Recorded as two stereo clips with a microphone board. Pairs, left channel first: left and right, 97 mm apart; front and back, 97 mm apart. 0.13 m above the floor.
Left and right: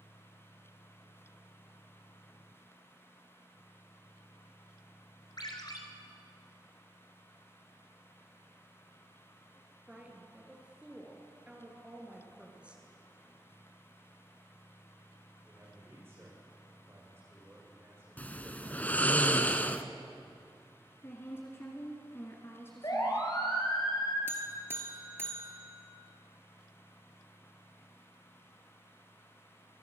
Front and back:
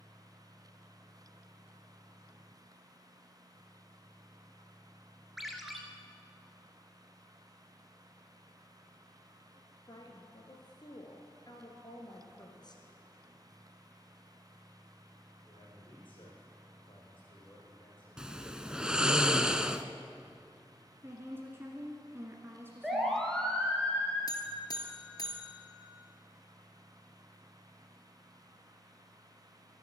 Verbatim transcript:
Fighting like a fool out of all my purpose. Your hands were trembling and your eyes were shining.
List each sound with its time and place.
5.4 s a ringtone: 90° left, 1.6 m
9.9 s a woman speaking: 15° right, 2.5 m
15.4 s a man speaking: 30° right, 6.5 m
18.2 s snoring: 115° left, 0.7 m
21.0 s a woman speaking: 135° left, 1.4 m
22.8 s a siren: 90° left, 2.5 m; by 24.2 s 65° left, 3 m
24.3 s a buzzer: 30° right, 1.5 m